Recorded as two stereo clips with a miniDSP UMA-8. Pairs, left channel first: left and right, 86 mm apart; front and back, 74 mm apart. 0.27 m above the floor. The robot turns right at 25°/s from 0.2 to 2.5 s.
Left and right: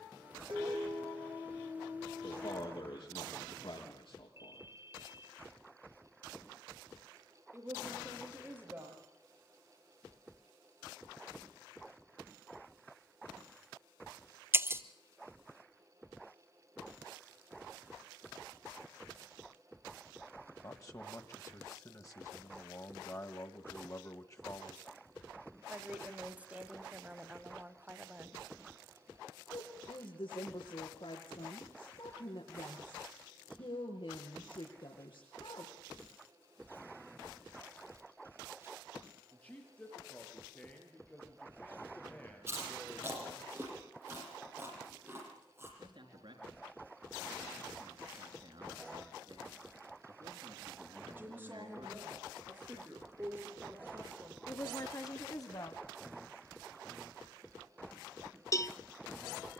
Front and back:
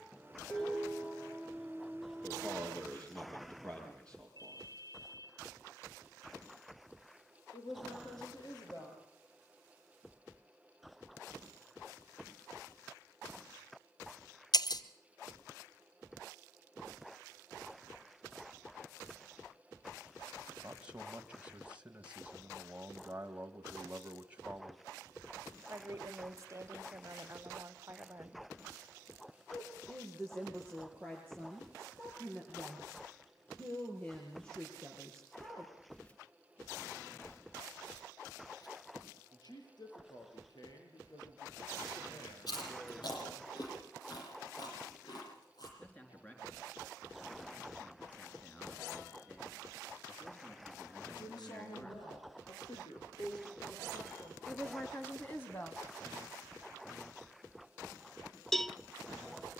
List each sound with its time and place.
0.5 s dishes clattering: 70° right, 8 m; by 1.4 s 50° right, 8 m
2.2 s a man speaking: 70° left, 6.5 m; by 4.7 s 75° left, 6.5 m
4.4 s a ringtone: 35° right, 4.5 m
7.5 s a woman speaking: 20° right, 8.5 m
14.5 s breaking glass: 25° right, 1.1 m
20.6 s a man speaking: 115° left, 1.4 m
25.7 s a woman speaking: 155° right, 1.4 m
29.5 s a woman speaking: 70° left, 5.5 m
35.9 s footsteps: 75° right, 2.5 m; by 39.2 s 20° right, 2 m
39.3 s a man speaking: 20° left, 7 m
42.5 s chewing: 25° right, 9.5 m
45.8 s a man speaking: 70° right, 4.5 m
51.2 s a woman speaking: 20° right, 9 m
54.5 s a woman speaking: 55° left, 1.9 m
58.5 s a cowbell: 85° left, 0.6 m